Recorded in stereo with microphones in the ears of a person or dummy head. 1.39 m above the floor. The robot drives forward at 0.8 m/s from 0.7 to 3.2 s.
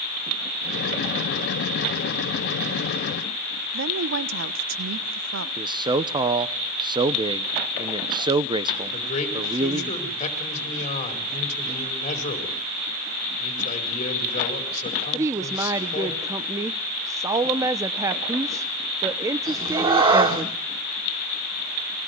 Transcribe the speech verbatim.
Then they went out to meet the foe. He was so tall, so big, and yet so graceful. A great a really... future beckons me on into the immeasurable. Each idea develops a compass. He was mighty good company, solemn as a papoose, but interested in everything.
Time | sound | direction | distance
3.7 | a woman speaking | 75° right (ahead or behind) | 1.1 m
5.6 | a man speaking | 25° right (ahead or behind) | 0.9 m
8.9 | a man speaking | 35° left (ahead or behind) | 4.5 m
15.1 | a woman speaking | 20° right (ahead or behind) | 0.9 m
19.4 | a cat meowing | 25° right (ahead or behind) | 2.5 m